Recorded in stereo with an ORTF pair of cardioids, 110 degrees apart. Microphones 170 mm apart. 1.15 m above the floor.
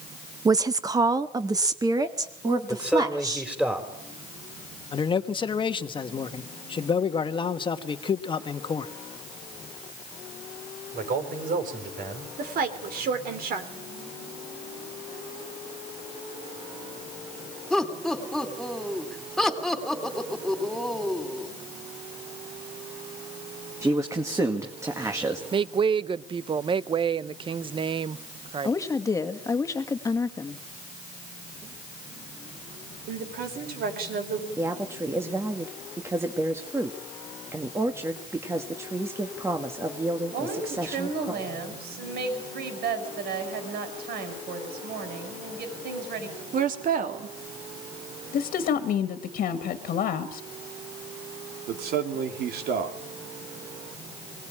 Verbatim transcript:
Was his call of the spirit or of the but flesh? Suddenly he stopped. Under no consideration, says Morgan, should Beauregard allow himself to be cooped up in corn. Like all things else in Japan. The fight was short and sharp. He was consumed to ashes. Make way, good people, make way in the king's name. Christ. I wish I did. I wish I could unearth him. In the present direction of the... The apple tree is valued because it bears fruit, and the orchard because the trees give promise of yielding a succession of crops. Only to trim the lamps and make three beds that I had not time for this morning, and get things ready. Where's Belle? This does not mean that the camp had collapsed. But suddenly he stopped.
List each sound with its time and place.
0.5 s a woman speaking: 20° right, 0.7 m
2.7 s a man speaking: 5° right, 4 m
4.9 s a man speaking: 30° left, 1.5 m
10.9 s a man speaking: 55° right, 5 m
12.4 s a woman speaking: 65° right, 3.5 m
17.7 s laughter: 5° left, 3.5 m
23.8 s a man speaking: 20° right, 2 m
25.5 s a woman speaking: 30° right, 0.7 m
28.6 s a woman speaking: 20° left, 1.9 m
33.1 s a woman speaking: 65° right, 5.5 m
34.6 s a woman speaking: 15° right, 1.5 m
40.3 s a woman speaking: 70° right, 6 m
46.5 s a woman speaking: 55° right, 3 m
48.3 s a woman speaking: 60° left, 2 m
51.7 s a man speaking: 70° right, 3 m